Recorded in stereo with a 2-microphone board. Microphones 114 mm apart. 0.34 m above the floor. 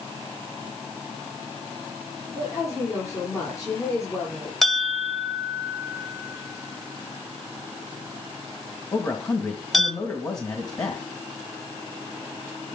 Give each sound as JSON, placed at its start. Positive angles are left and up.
{"t": 2.3, "sound": "a woman speaking", "side_deg": 25, "distance_m": 8.0}
{"t": 4.6, "sound": "a bell", "side_deg": 0, "distance_m": 1.0}
{"t": 8.9, "sound": "a man speaking", "side_deg": 35, "distance_m": 2.0}